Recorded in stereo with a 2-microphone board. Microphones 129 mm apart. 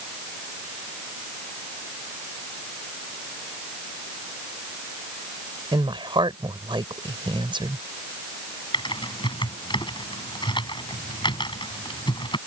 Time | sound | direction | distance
5.7 | a woman speaking | 35° right (ahead or behind) | ?
8.7 | typing on a keyboard | 35° left (ahead or behind) | ?